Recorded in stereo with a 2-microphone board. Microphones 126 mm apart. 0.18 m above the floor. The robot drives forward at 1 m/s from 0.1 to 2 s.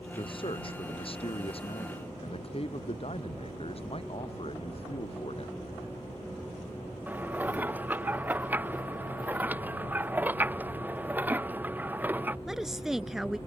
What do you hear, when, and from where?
0.1 s a man speaking: 45° left (ahead or behind); by 5.6 s 50° left (ahead or behind)
7.1 s dishes clattering: 15° right (ahead or behind)
12.5 s a woman speaking: 5° right (ahead or behind)